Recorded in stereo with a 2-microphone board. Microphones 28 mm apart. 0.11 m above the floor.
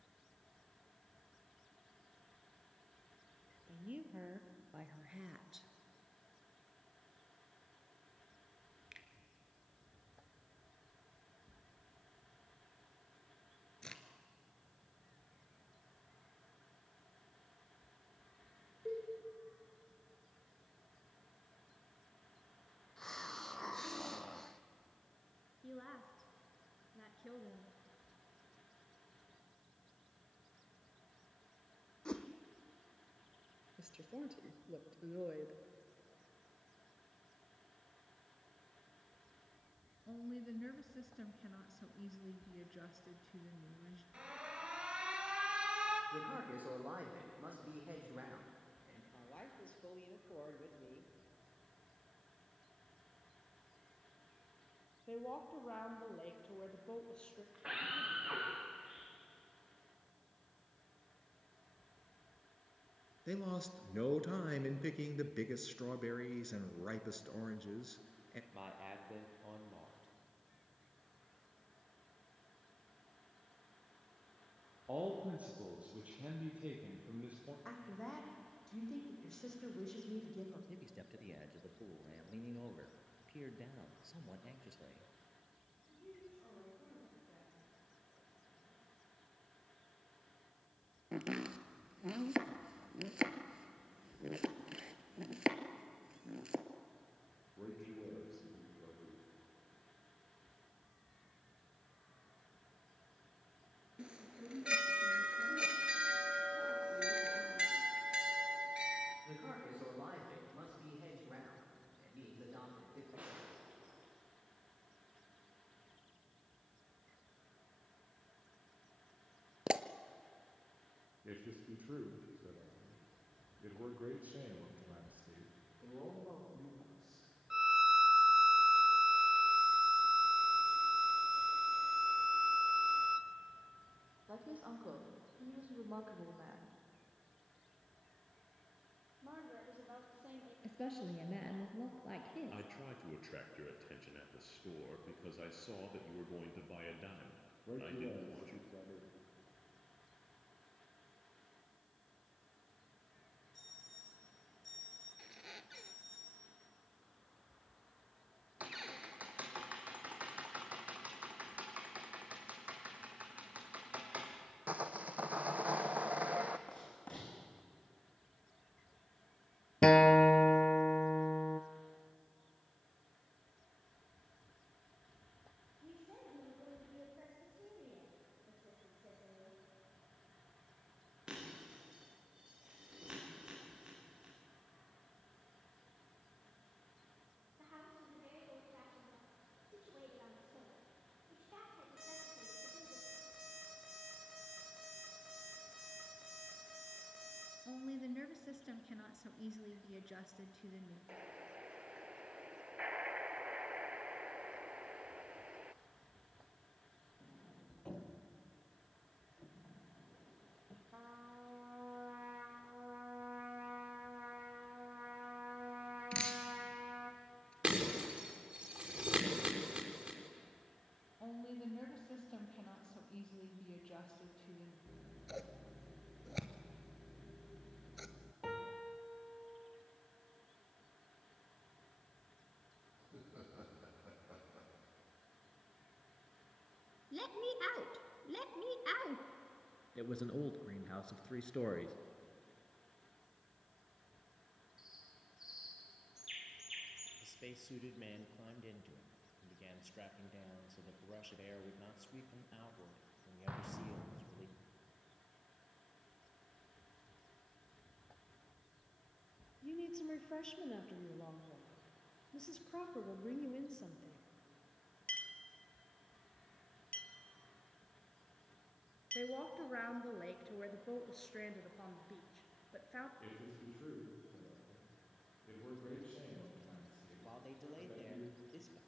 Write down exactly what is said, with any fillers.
They knew her by her hat. He laughed. That killed him. Mister Thornton looked annoyed. Only the nervous system cannot so easily be adjusted to the new regime. The carcass or live bit must be hedged round. My wife is fully in accord with me. They walked around the lake to where the boat was stripped. They lost no time in picking the biggest strawberries and ripest oranges. And my advent unmarked. All principles which can be taken from this point. After that, do you think that your sister wishes me to give her? Pippi stepped to the edge of the pool and, leaning over, peered down somewhat anxiously. Break your legs and leave my booth. The carcass or live bit must be hedged round. Techniques adopted fifty percent. If this be true, said Arthur, it were a great shame to my estate. Roll of Lupus. Like his uncle, he was a remarkable man. Margaret was about the same age. Especially a man with luck like his. I tried to attract your attention at the store because I saw that you were going to buy a diamond. Right. I didn't want you. Situated on the slope, its factors necessitate the Only the nervous system cannot so easily be adjusted to the new. Only the nervous system cannot so easily be adjusted to the new. Let me out! Let me out! It was an old greenhouse of three stories. The space-suited man climbed into it and began strapping down so that the rush of air would not sweep him outward when the other seal was released. You need some refreshment after your long walk. Missus Crocker will bring you in something. They walked around the lake to where the boat was stranded upon the beach, but found... If this be true, said Arthur, it were a great shame to my estate. While they delayed there, this guy...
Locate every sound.
3.7 s a woman speaking: 60° right (ahead or behind), 2.5 m; by 5.7 s 5° right (ahead or behind), 1.2 m
8.9 s a finger snap: 20° right (ahead or behind), 1.5 m
13.8 s a crack: 25° left (ahead or behind), 1.4 m
18.9 s a cowbell: 5° right (ahead or behind), 7.5 m
23.0 s a hiss: 15° left (ahead or behind), 1.2 m
25.6 s a woman speaking: 10° left (ahead or behind), 1.2 m
32.0 s a whoosh: 35° left (ahead or behind), 1.4 m
33.8 s a woman speaking: 30° right (ahead or behind), 1.6 m
40.1 s a woman speaking: 5° left (ahead or behind), 1.3 m
44.1 s an alarm: 40° right (ahead or behind), 2 m
46.1 s a man speaking: 75° right (ahead or behind), 5.5 m
49.1 s a man speaking: 45° left (ahead or behind), 3 m
55.1 s a woman speaking: 35° left (ahead or behind), 2.5 m
57.5 s a scream: 25° right (ahead or behind), 6 m
63.3 s a man speaking: 10° left (ahead or behind), 1.3 m
68.5 s a man speaking: 35° right (ahead or behind), 3 m
74.9 s a man speaking: 60° right (ahead or behind), 3 m
77.7 s a woman speaking: 20° left (ahead or behind), 5.5 m
80.7 s a man speaking: 15° right (ahead or behind), 1.7 m
85.9 s a woman speaking: 45° left (ahead or behind), 7.5 m
91.1 s chopping: 35° right (ahead or behind), 1.0 m
97.6 s a man speaking: centre (ahead or behind), 6.5 m
104.0 s a chime: 40° right (ahead or behind), 2 m
109.2 s a man speaking: 70° right (ahead or behind), 9.5 m
113.1 s a gunshot: 65° right (ahead or behind), 4 m
119.7 s a pop: 35° right (ahead or behind), 0.7 m
121.2 s a man speaking: 75° right (ahead or behind), 4.5 m
125.8 s a man speaking: centre (ahead or behind), 8 m
127.5 s a violin: 15° right (ahead or behind), 0.6 m
134.3 s a woman speaking: 70° right (ahead or behind), 4 m
139.2 s a woman speaking: 70° right (ahead or behind), 4.5 m
140.6 s a woman speaking: 10° left (ahead or behind), 1.9 m
142.5 s a man speaking: 10° left (ahead or behind), 2.0 m
147.7 s a man speaking: 40° left (ahead or behind), 3.5 m
153.5 s an alarm: 10° left (ahead or behind), 7.5 m
155.2 s a squeak: 10° right (ahead or behind), 0.7 m
158.6 s typing on a keyboard: 70° right (ahead or behind), 2.5 m
164.7 s sawing: 75° right (ahead or behind), 1.3 m
166.7 s writing: 70° left (ahead or behind), 8.5 m
169.8 s a guitar: 35° left (ahead or behind), 1.0 m
175.8 s a woman speaking: 45° right (ahead or behind), 6 m
181.3 s breaking glass: 30° right (ahead or behind), 9.5 m
187.6 s a woman speaking: 80° right, 7.5 m
192.0 s an alarm clock: 15° right (ahead or behind), 7 m
197.7 s a woman speaking: 10° right (ahead or behind), 1.4 m
201.1 s an explosion: 50° right (ahead or behind), 0.6 m
207.2 s a sliding door: 35° left (ahead or behind), 2.5 m
210.9 s a trumpet: 75° right (ahead or behind), 2.5 m
216.1 s dripping: 40° left (ahead or behind), 2 m
217.6 s breaking glass: 40° right (ahead or behind), 6.5 m
221.2 s a woman speaking: 30° left (ahead or behind), 4 m
224.9 s scissors: 5° right (ahead or behind), 1.2 m
228.4 s a piano: 5° right (ahead or behind), 3 m
233.0 s laughter: 60° right (ahead or behind), 5.5 m
237.1 s a woman speaking: centre (ahead or behind), 1.2 m
239.9 s a man speaking: 25° left (ahead or behind), 1.4 m
244.8 s a bird: 20° right (ahead or behind), 6 m
247.2 s a man speaking: centre (ahead or behind), 2 m
253.5 s an explosion: 70° right (ahead or behind), 3 m
259.6 s a woman speaking: 25° left (ahead or behind), 2 m
265.1 s a clink: 50° left (ahead or behind), 1.3 m
269.1 s a woman speaking: 10° left (ahead or behind), 1.7 m
273.2 s a man speaking: 45° left (ahead or behind), 8 m
277.2 s a man speaking: 5° left (ahead or behind), 3 m